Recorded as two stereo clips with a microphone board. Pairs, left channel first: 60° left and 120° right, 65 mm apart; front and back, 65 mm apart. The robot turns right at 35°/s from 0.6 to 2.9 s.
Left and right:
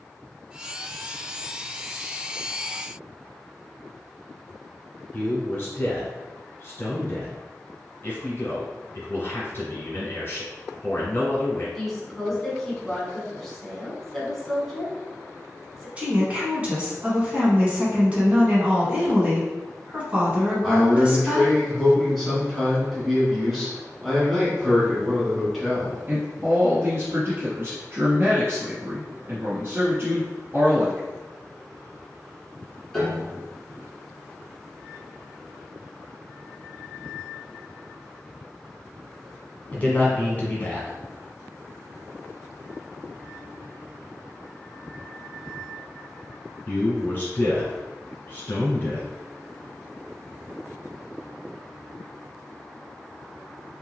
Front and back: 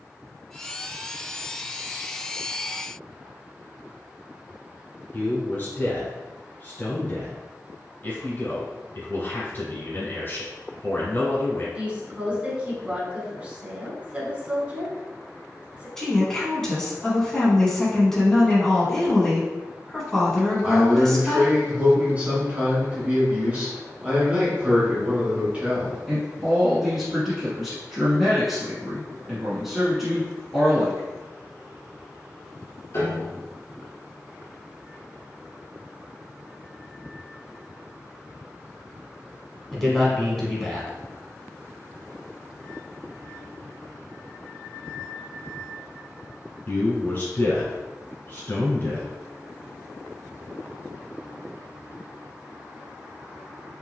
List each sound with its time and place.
5.1 s a man speaking: 20° left, 1.7 m
8.0 s a man speaking: 30° left, 1.7 m
11.8 s a woman speaking: 145° left, 1.1 m
16.0 s a woman speaking: 75° right, 1.2 m
20.6 s a man speaking: 150° left, 1.8 m
26.1 s a man speaking: 95° right, 1.4 m
32.9 s a piano: 25° right, 1.2 m
39.7 s a man speaking: 75° left, 1.1 m
46.7 s a man speaking: 30° left, 1.9 m